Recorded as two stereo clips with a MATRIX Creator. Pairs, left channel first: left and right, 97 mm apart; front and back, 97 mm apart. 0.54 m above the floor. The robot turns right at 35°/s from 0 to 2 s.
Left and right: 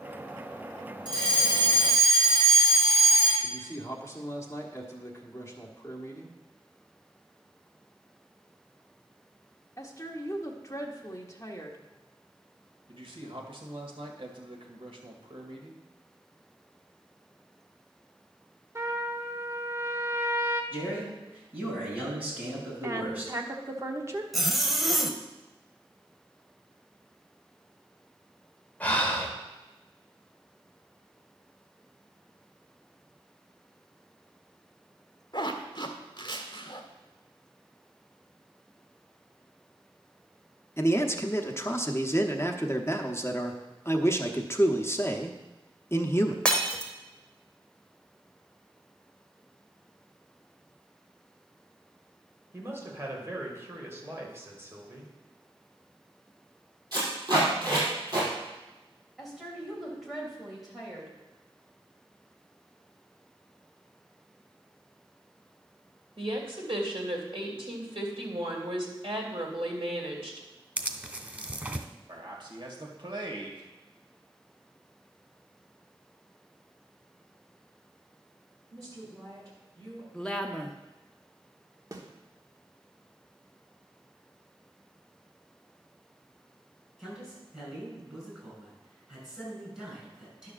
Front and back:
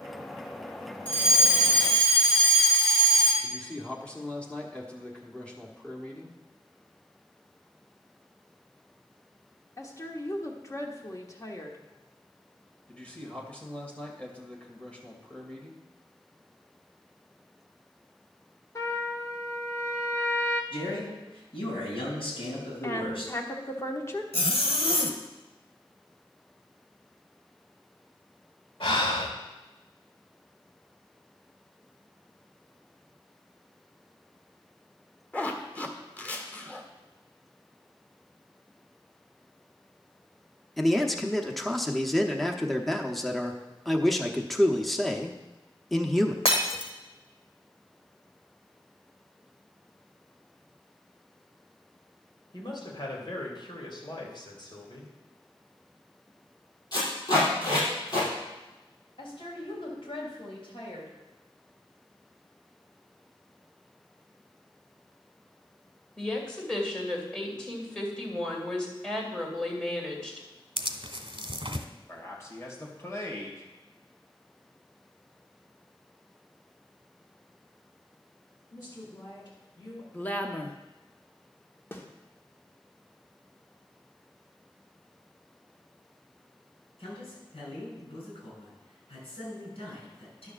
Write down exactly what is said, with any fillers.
Did you see Hopperson last night after the congressional prayer meeting? Esther, you look dreadfully tired. Did you see Hopperson last night after the congressional prayer meeting? Jerry, you are a young scamp of the and worst. And pack up the furniture? And the ants commit atrocities in and after their battles that are, I wish I could truly say, inhuman. You must have had a very curious life, said Sylvie. Esther, you look dreadfully tired. The exhibition of eighteen fifty-one was admirably managed. Perhaps he has the plague. Mister Black, you... Glamour. Countess Helene Buzikova had suddenly died that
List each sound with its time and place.
1.1 s a fire alarm: 75° right, 3 m; by 3.3 s 40° right, 3 m
3.4 s a man speaking: 65° left, 1.4 m
9.8 s a woman speaking: 45° left, 1.3 m
12.9 s a man speaking: 75° right, 2.0 m
18.8 s a trumpet: 40° right, 1.1 m
20.7 s a man speaking: 15° right, 5 m
22.8 s a woman speaking: 45° right, 1.1 m
24.3 s a zipper: 5° right, 0.9 m
28.8 s breathing: 15° left, 1.3 m
35.3 s a zipper: 70° left, 1.4 m
40.8 s a man speaking: 85° left, 0.8 m
46.5 s breaking glass: 10° left, 1.2 m
52.5 s a man speaking: 30° right, 2.5 m
56.9 s tape being pulled: 40° right, 5.5 m
59.2 s a woman speaking: straight ahead, 3.5 m
66.2 s a woman speaking: 80° right, 2.5 m
70.8 s tearing paper: 165° right, 0.8 m
72.1 s a man speaking: 55° right, 2.5 m
78.7 s a woman speaking: 40° right, 6 m
80.1 s a woman speaking: 25° left, 0.8 m
81.9 s a snare drum: 55° right, 1.2 m
87.0 s a man speaking: 10° right, 6 m